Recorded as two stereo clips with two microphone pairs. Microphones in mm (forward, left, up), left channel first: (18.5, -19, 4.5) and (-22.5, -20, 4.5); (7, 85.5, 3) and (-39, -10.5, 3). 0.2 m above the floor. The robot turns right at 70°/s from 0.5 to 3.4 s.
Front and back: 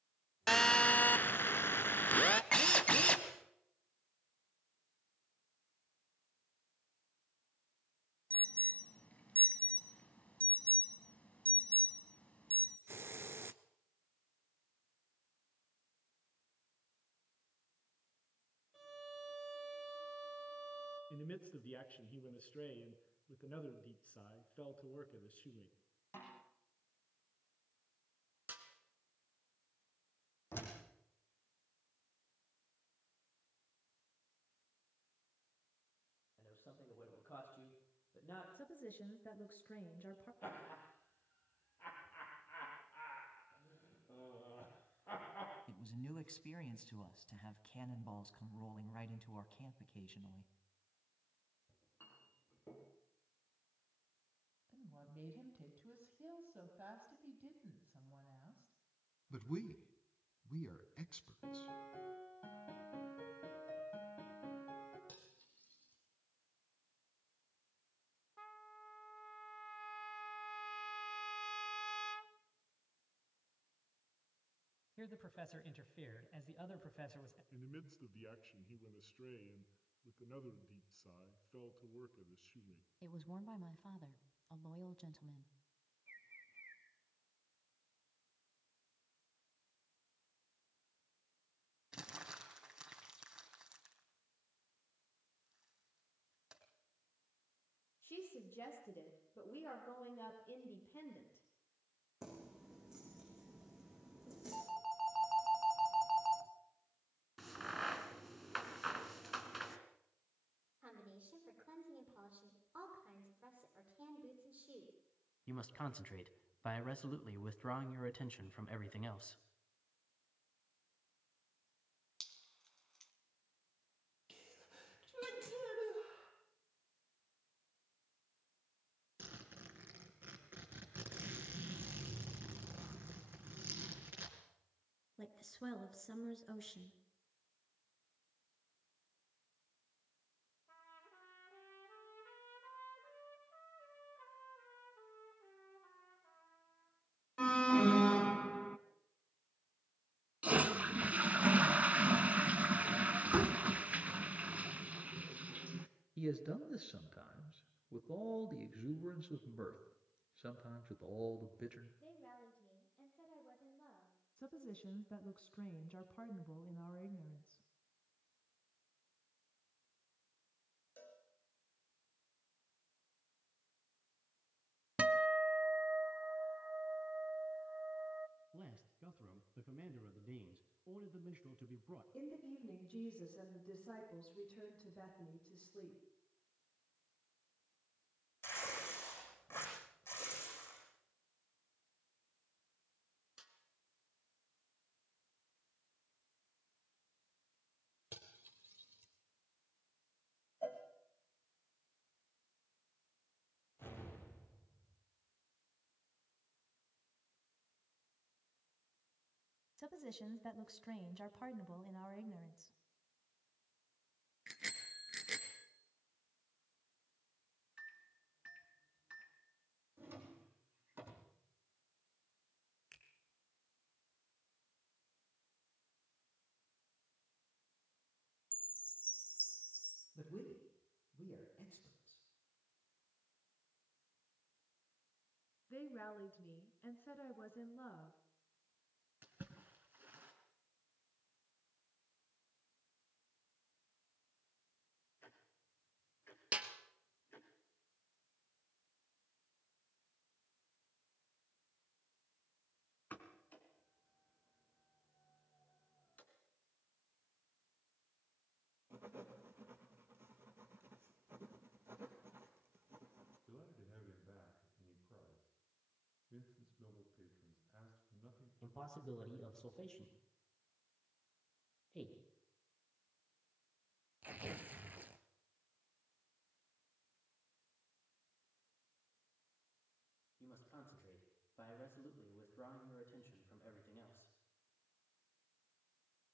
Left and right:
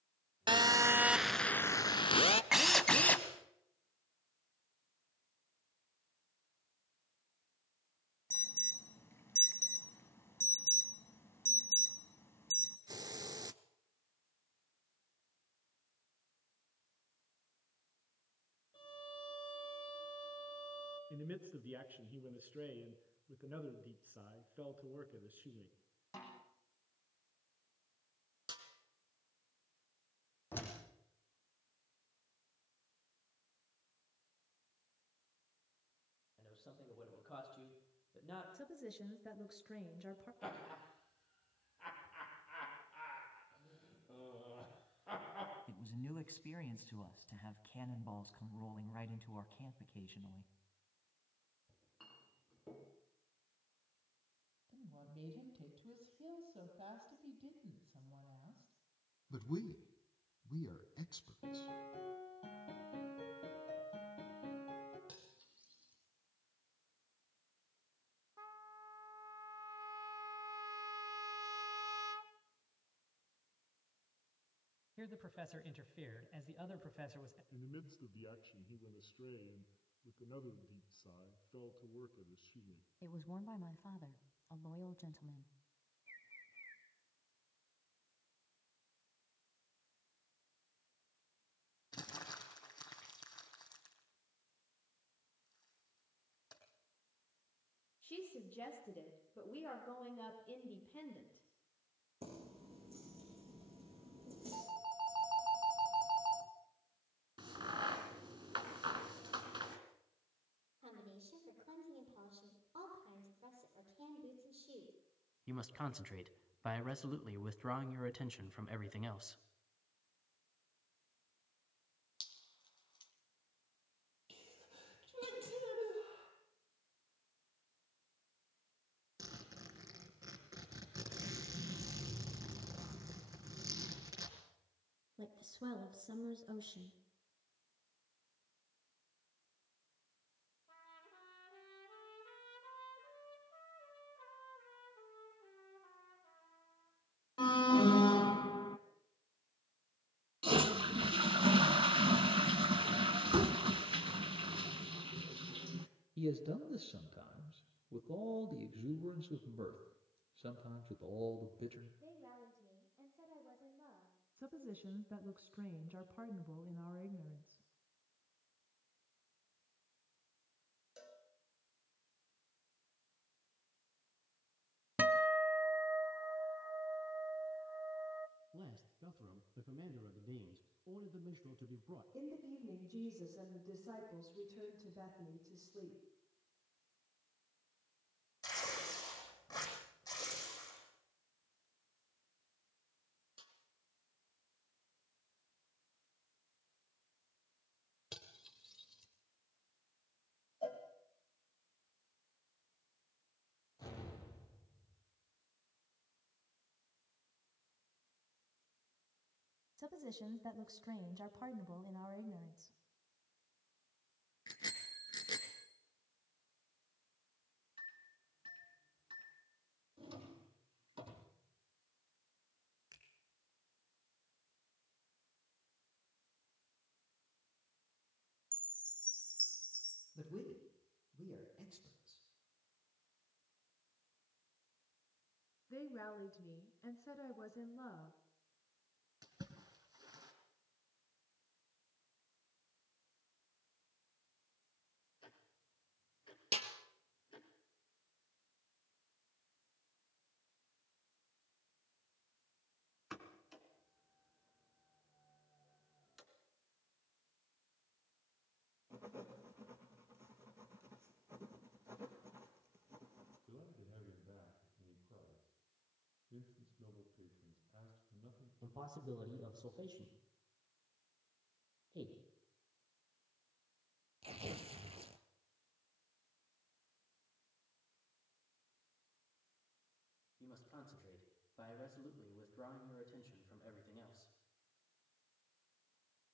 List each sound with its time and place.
0.5 s a phone buzzing: 80° right, 0.6 m; by 2.4 s 55° left, 0.6 m
2.5 s a drill: 35° right, 1.3 m; by 3.3 s 15° left, 1.3 m
8.3 s an alarm: 15° left, 1.3 m
12.9 s a hiss: 170° right, 0.6 m
18.7 s a violin: 100° left, 2.5 m
21.1 s a man speaking: 45° right, 2.5 m
26.1 s a snare drum: 5° left, 6.5 m
28.5 s a snare drum: 150° right, 2.5 m
30.5 s a door slam: 5° right, 6 m
36.4 s a man speaking: 20° right, 7 m
38.5 s a woman speaking: 30° right, 3 m
40.4 s laughter: 20° right, 7.5 m
45.7 s a man speaking: 15° left, 1.5 m
51.7 s a clink: 25° right, 5.5 m
54.7 s a woman speaking: 135° right, 6 m
59.3 s a man speaking: 55° left, 1.7 m
61.4 s a piano: 45° left, 4 m
65.1 s cutlery clinking: 40° right, 4.5 m
68.4 s a trumpet: 70° right, 0.8 m
75.0 s a man speaking: 45° right, 1.5 m
77.5 s a man speaking: 85° left, 1.8 m
83.0 s a woman speaking: 50° left, 1.0 m
86.1 s a bird: 175° left, 2.5 m
91.9 s crumpling: 110° left, 4 m
98.0 s a woman speaking: 10° right, 5.5 m
102.2 s keys jangling: 100° right, 9 m
104.5 s a phone ringing: 90° right, 1.1 m
107.4 s a crack: 90° right, 2.5 m
110.8 s a woman speaking: 125° right, 7.5 m
115.5 s a man speaking: 35° right, 1.2 m
122.2 s dripping: 80° left, 1.8 m
124.3 s a sneeze: 100° right, 5.5 m
129.2 s a zipper: 170° right, 3 m
135.2 s a woman speaking: 80° right, 3 m
140.7 s a trumpet: 25° left, 4.5 m
147.4 s an alarm: 55° left, 1.1 m
150.4 s a toilet flushing: 135° right, 0.8 m
156.2 s a man speaking: 115° right, 2.5 m
162.0 s a woman speaking: 55° right, 6 m
164.4 s a woman speaking: 45° right, 1.5 m
171.0 s a cowbell: 35° right, 3 m
175.0 s a guitar: straight behind, 0.9 m
178.5 s a man speaking: 130° right, 1.4 m
182.1 s a woman speaking: 60° right, 9.5 m
188.4 s tearing paper: 10° left, 8.5 m
193.4 s a snare drum: 105° right, 3 m
198.1 s cutlery clinking: 155° left, 3.5 m
200.6 s a cowbell: 30° left, 4 m
203.8 s an explosion: 10° left, 3.5 m
209.8 s a woman speaking: 105° right, 1.7 m
214.5 s a bicycle bell: 105° left, 2 m
217.8 s a microwave: 120° right, 2.5 m
220.0 s a drawer: 150° right, 4 m
222.9 s a finger snap: 75° right, 3 m
228.5 s a chime: 10° right, 2 m
230.2 s a man speaking: 35° right, 8 m
235.7 s a woman speaking: 5° left, 2.5 m
239.2 s a splash: 160° right, 3 m
245.2 s ticking: 25° left, 3 m
246.5 s a snare drum: 125° right, 1.7 m
253.1 s a pop: 30° right, 3 m
258.9 s writing: straight behind, 3 m
263.5 s a man speaking: 105° right, 8 m
268.6 s a man speaking: 75° right, 5 m
274.2 s tearing paper: 135° right, 1.0 m
280.4 s a man speaking: 5° left, 7.5 m